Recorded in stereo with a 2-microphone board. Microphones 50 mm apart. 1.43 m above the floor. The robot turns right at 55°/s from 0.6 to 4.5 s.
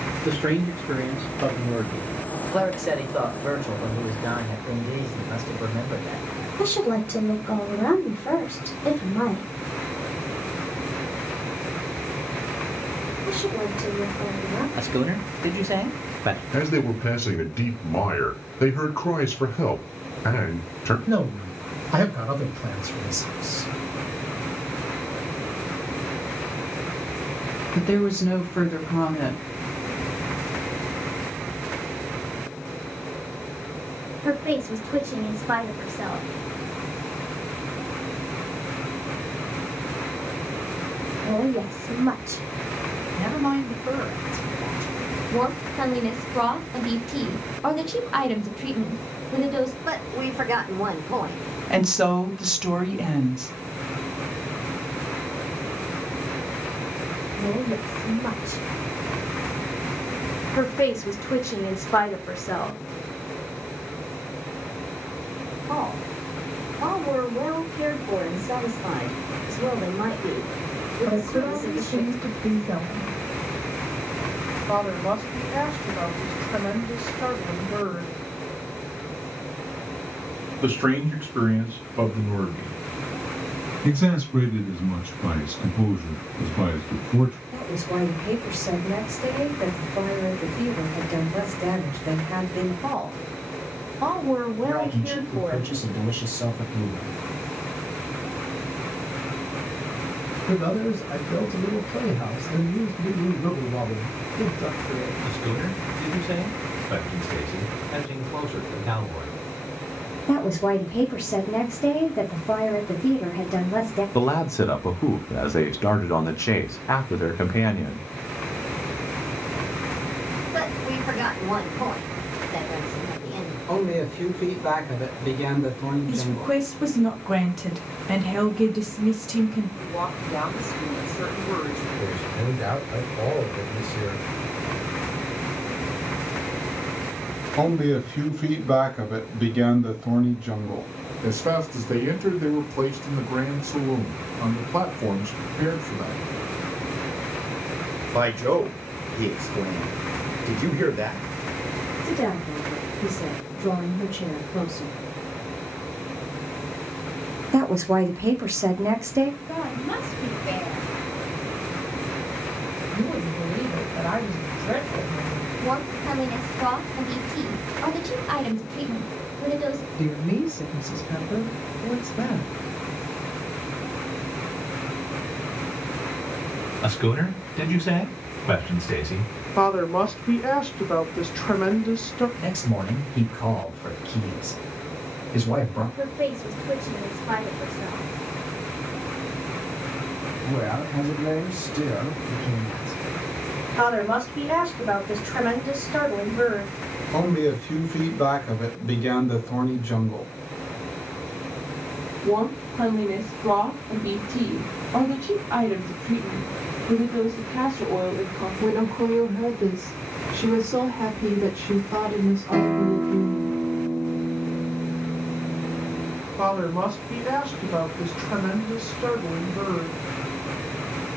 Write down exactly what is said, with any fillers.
The strange experience of the orgy. The cleric said he thought Virgil, when he was dying at Brindisi, must have remembered that. I should like to look all around me first, if I might. I should like to look all around. A schooner, did you say? But as they were passing a deep mire, they heard cries for help, and turned. No, I have got other plans for this house. But there was no further comment. Her face was twitching in spite of herself. Oh yes, much. Never mind the fur, answer that. Warmth, cleanliness, broth, and beef tea are the chief items of treatment, with a dose. But we've forgotten one point. And so the story ends. Oh yes, much. Her face was twitching in spite of herself. All. All were well cared for and satisfied, as well they might be. But I could all these things to please Ellen. Father must be asked about this tremendous, startling bird. The strange experience of the Norgay. Exasperated as much by his composure as by his good fortune. That was why the paper said next day that the fire at the theater had done less damage than had been Paul. All were well cared for. Here I can cheaply purchase a delicious self-approval. With others, I built a little playhouse and amused Lulu Wibble-Wobble, the duck girl. A schooner, did you say? Questioned Stacy, edging closer to the cowboy. That was why the paper said next day that the fire at the theater had done less damage. The lad set up a hoop as they started on the chase after their companion. But we've forgotten one point, said Remsen at the end. Only a few feet back of it began the thorny His jungle. request was not granted, and Helge dismissed him. Con he walked down the street, certain words. There's no doubt at all of it, monsieur. Only a few feet back of it began the thorny jungle. As fast as they entered, they were placed in the grand saloon, on the platforms prepared for them. By Jove, he exclaimed. Did you hear that? Sit down, Barbara, he said, drawing her chair closer. That was why the paper said next day. God must be fair. You wouldn't believe it, but I was in dreadful hole. Warmth, cleanliness, broth, and beef tea are the chief items of treatment, with a dose of... Dear me, said Missus Pepper. What's that? A schooner, did you say? Questioned Stacy. Father must be asked about this tremendous star... Next morning, he called for the keys. His wife brought... Her face was twitching in spite of herself. Well, has it lain still? The king asked. Father must be asked about this tremendous, startling bird. Only a few feet back of it began the thorny jungle. Warmth, cleanliness, broth, and beef tea are the chief items of treatment, with a dose of castor oil and coffee. When Okoyo heard this, she was so happy that she thought it must all be a dream. Father must be asked about this tremendous, startling bird.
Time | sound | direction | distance
0.2 | a man speaking | 80° right | 0.8 m
2.5 | a man speaking | 165° left | 1.0 m
6.6 | a woman speaking | 40° left (ahead or behind) | 1.0 m
13.2 | a woman speaking | 25° right (ahead or behind) | 1.8 m
14.8 | a man speaking | 65° right (ahead or behind) | 0.5 m
16.5 | a man speaking | 55° left (ahead or behind) | 0.8 m
21.1 | a man speaking | 85° right | 1.4 m
27.8 | a woman speaking | 35° left (ahead or behind) | 0.8 m
34.2 | a woman speaking | 50° right (ahead or behind) | 0.8 m
41.2 | a woman speaking | 60° right (ahead or behind) | 0.6 m
43.2 | a woman speaking | 45° right (ahead or behind) | 1.2 m
45.3 | a woman speaking | 5° right (ahead or behind) | 0.8 m
49.9 | a woman speaking | 60° right (ahead or behind) | 0.6 m
51.7 | a woman speaking | 10° right (ahead or behind) | 0.6 m
57.4 | a woman speaking | 60° right (ahead or behind) | 1.0 m
60.6 | a woman speaking | 60° left (ahead or behind) | 0.7 m
65.7 | a woman speaking | 80° right | 1.3 m
71.1 | a woman speaking | 85° right | 1.4 m
74.7 | a woman speaking | 25° right (ahead or behind) | 1.6 m
80.6 | a man speaking | 40° right (ahead or behind) | 1.3 m
83.8 | a man speaking | 25° right (ahead or behind) | 2 m
87.5 | a woman speaking | 80° right | 1.2 m
92.8 | a woman speaking | 25° right (ahead or behind) | 0.5 m
94.6 | a man speaking | 35° right (ahead or behind) | 1.4 m
100.5 | a man speaking | 40° left (ahead or behind) | 1.7 m
105.2 | a man speaking | 50° right (ahead or behind) | 1.4 m
110.3 | a woman speaking | 45° left (ahead or behind) | 0.7 m
114.2 | a man speaking | 65° left (ahead or behind) | 0.5 m
120.5 | a woman speaking | 20° right (ahead or behind) | 1.8 m
123.7 | a man speaking | 40° left (ahead or behind) | 1.6 m
126.1 | a woman speaking | centre (ahead or behind) | 0.9 m
129.8 | a woman speaking | 35° left (ahead or behind) | 1.3 m
132.0 | a man speaking | 25° right (ahead or behind) | 1.8 m
137.6 | a man speaking | 15° right (ahead or behind) | 0.6 m
141.2 | a man speaking | 65° right (ahead or behind) | 0.8 m
148.2 | a man speaking | 60° right (ahead or behind) | 0.8 m
152.0 | a woman speaking | 40° left (ahead or behind) | 1.1 m
157.5 | a woman speaking | 65° right (ahead or behind) | 0.6 m
159.4 | a woman speaking | 40° left (ahead or behind) | 1.3 m
162.9 | a woman speaking | 25° right (ahead or behind) | 1.9 m
165.6 | a woman speaking | 5° right (ahead or behind) | 1.0 m
169.9 | a woman speaking | 40° left (ahead or behind) | 0.9 m
176.8 | a man speaking | 40° left (ahead or behind) | 1.6 m
179.6 | a woman speaking | 20° left (ahead or behind) | 0.6 m
182.4 | a man speaking | 25° left (ahead or behind) | 1.5 m
186.0 | a woman speaking | 60° right (ahead or behind) | 1.1 m
190.4 | a man speaking | 35° right (ahead or behind) | 1.9 m
193.8 | a woman speaking | 30° right (ahead or behind) | 2.0 m
197.1 | a man speaking | 50° left (ahead or behind) | 1.0 m
202.2 | a woman speaking | 65° right (ahead or behind) | 1.2 m
208.6 | a woman speaking | 75° right (ahead or behind) | 0.7 m
212.5 | a guitar | 40° right (ahead or behind) | 1.1 m
216.4 | a woman speaking | 25° right (ahead or behind) | 1.9 m